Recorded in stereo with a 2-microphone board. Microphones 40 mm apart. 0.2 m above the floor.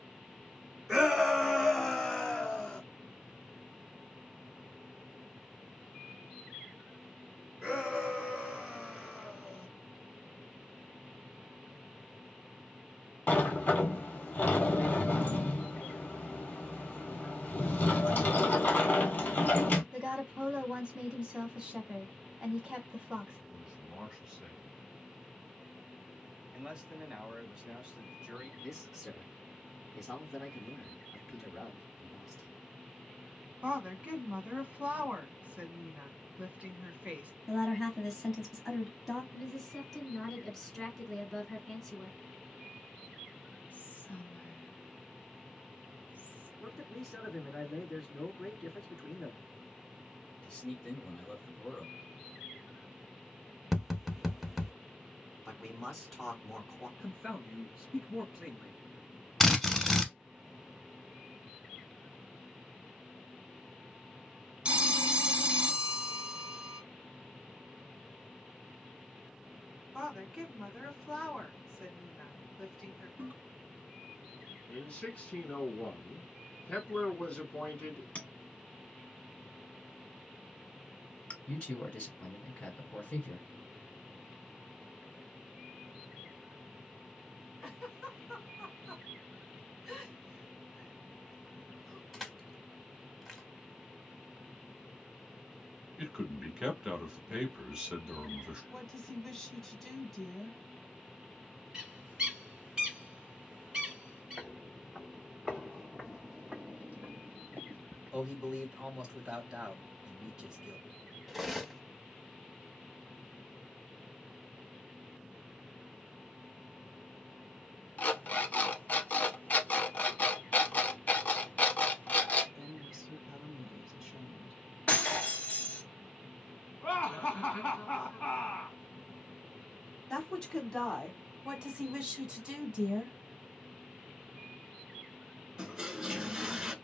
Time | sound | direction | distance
0.9 | a shout | 5° right (ahead or behind) | 1.5 m
7.6 | a shout | 10° left (ahead or behind) | 2 m
13.3 | a sliding door | 45° left (ahead or behind) | 0.9 m
19.9 | a woman speaking | 20° right (ahead or behind) | 1.1 m
23.5 | a man speaking | centre (ahead or behind) | 2 m
26.5 | a man speaking | 20° right (ahead or behind) | 1.0 m
28.6 | a man speaking | 5° right (ahead or behind) | 2 m
33.6 | a woman speaking | 35° right (ahead or behind) | 1.2 m
37.5 | a woman speaking | 5° right (ahead or behind) | 1.2 m
39.3 | a woman speaking | 5° left (ahead or behind) | 1.4 m
43.7 | whispering | 35° left (ahead or behind) | 1.7 m
46.6 | a man speaking | 10° left (ahead or behind) | 1.9 m
50.4 | a man speaking | 20° left (ahead or behind) | 2 m
53.7 | tapping | 5° right (ahead or behind) | 0.6 m
55.5 | a man speaking | 5° left (ahead or behind) | 2.5 m
57.0 | a man speaking | 10° right (ahead or behind) | 1.8 m
59.4 | a drill | 5° left (ahead or behind) | 0.8 m
64.7 | a phone ringing | 30° right (ahead or behind) | 0.6 m
69.9 | a woman speaking | 5° left (ahead or behind) | 2.5 m
73.2 | a toilet flushing | 50° right (ahead or behind) | 0.6 m
74.7 | a man speaking | 35° left (ahead or behind) | 2.5 m
78.2 | a clink | 40° left (ahead or behind) | 1.3 m
81.5 | a man speaking | 30° left (ahead or behind) | 2 m
87.6 | a giggle | centre (ahead or behind) | 1.5 m
92.1 | crushing | centre (ahead or behind) | 1.0 m
96.0 | a man speaking | 20° right (ahead or behind) | 1.0 m
98.7 | a woman speaking | 10° left (ahead or behind) | 1.1 m
101.7 | a bird | 20° right (ahead or behind) | 1.5 m
104.4 | footsteps | 5° left (ahead or behind) | 1.8 m
108.1 | a man speaking | 20° right (ahead or behind) | 1.2 m
111.3 | cutlery clinking | centre (ahead or behind) | 0.7 m
118.0 | an alarm clock | 45° left (ahead or behind) | 0.6 m
122.5 | a woman speaking | 5° right (ahead or behind) | 2.5 m
124.9 | breaking glass | 40° left (ahead or behind) | 1.0 m
126.8 | laughter | 30° left (ahead or behind) | 2.5 m
130.1 | a woman speaking | 15° left (ahead or behind) | 1.1 m
131.4 | a woman speaking | 25° right (ahead or behind) | 1.0 m
135.6 | a toilet flushing | 20° right (ahead or behind) | 0.5 m